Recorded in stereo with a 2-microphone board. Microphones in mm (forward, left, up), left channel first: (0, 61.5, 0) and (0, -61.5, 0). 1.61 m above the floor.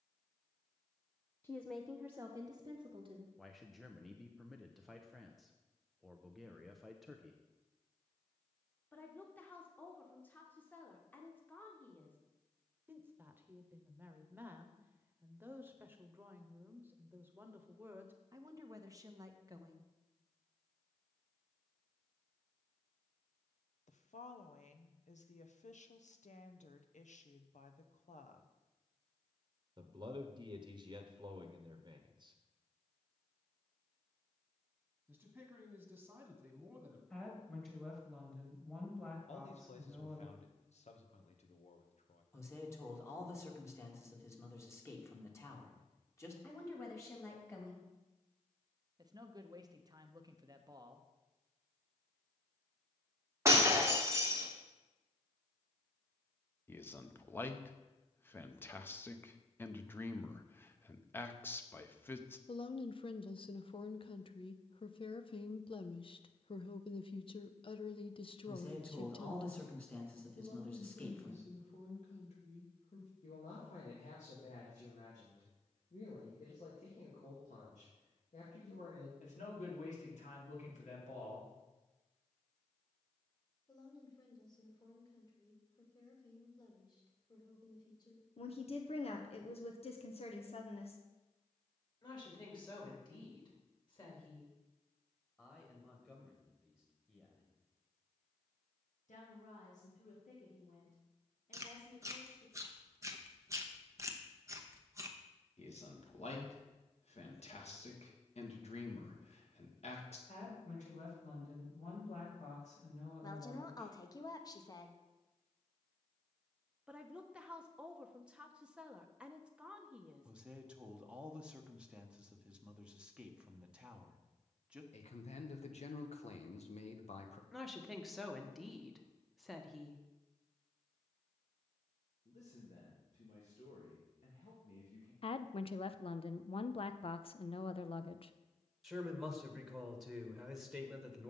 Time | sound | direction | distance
1.4 | a woman speaking | 20° left (ahead or behind) | 0.6 m
3.4 | a man speaking | centre (ahead or behind) | 0.6 m
8.9 | a woman speaking | 15° left (ahead or behind) | 1.4 m
12.9 | a woman speaking | 15° right (ahead or behind) | 1.0 m
18.3 | a woman speaking | 25° right (ahead or behind) | 0.8 m
23.9 | a woman speaking | 80° left | 0.9 m
29.8 | a man speaking | 35° right (ahead or behind) | 0.9 m
35.1 | a man speaking | 10° right (ahead or behind) | 1.4 m
37.1 | a woman speaking | 15° left (ahead or behind) | 1.9 m
39.3 | a man speaking | 65° left (ahead or behind) | 1.2 m
42.3 | a man speaking | 25° left (ahead or behind) | 1.9 m
46.4 | a woman speaking | 25° left (ahead or behind) | 2.5 m
49.0 | a man speaking | 30° right (ahead or behind) | 0.8 m
53.5 | breaking glass | 25° right (ahead or behind) | 1.2 m
56.7 | a man speaking | 15° left (ahead or behind) | 0.8 m
62.5 | a woman speaking | 45° left (ahead or behind) | 0.7 m
68.5 | a man speaking | 15° left (ahead or behind) | 2.5 m
70.3 | a woman speaking | 65° left (ahead or behind) | 2.5 m
73.2 | a man speaking | 75° left (ahead or behind) | 2 m
79.2 | a man speaking | 80° left | 3 m
83.7 | a woman speaking | 35° left (ahead or behind) | 2.5 m
88.4 | a woman speaking | 55° left (ahead or behind) | 0.9 m
92.0 | a woman speaking | 40° left (ahead or behind) | 3.5 m
95.4 | a man speaking | 15° left (ahead or behind) | 2.0 m
99.1 | a woman speaking | 90° left | 2.0 m
101.5 | chewing | 25° right (ahead or behind) | 0.9 m
105.6 | a man speaking | 60° left (ahead or behind) | 1.9 m
110.3 | a woman speaking | 75° left (ahead or behind) | 5.5 m
113.2 | a woman speaking | 30° left (ahead or behind) | 1.0 m
116.9 | a woman speaking | 10° right (ahead or behind) | 1.0 m
120.2 | a man speaking | 10° right (ahead or behind) | 1.0 m
124.9 | a man speaking | 65° left (ahead or behind) | 1.0 m
127.5 | a woman speaking | centre (ahead or behind) | 1.2 m
132.2 | a man speaking | 70° left (ahead or behind) | 1.8 m
135.2 | a woman speaking | 50° left (ahead or behind) | 0.5 m
138.8 | a man speaking | 5° right (ahead or behind) | 1.2 m